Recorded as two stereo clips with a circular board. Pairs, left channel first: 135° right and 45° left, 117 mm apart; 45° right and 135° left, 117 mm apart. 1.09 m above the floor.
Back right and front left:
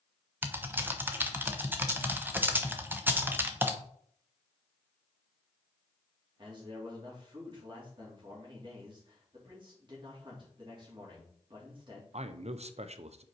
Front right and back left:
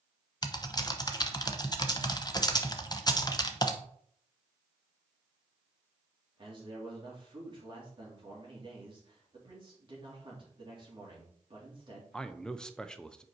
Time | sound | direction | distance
0.4 | typing on a keyboard | 15° right | 0.7 m
6.4 | a man speaking | 90° left | 2.5 m
12.1 | a man speaking | 40° left | 0.5 m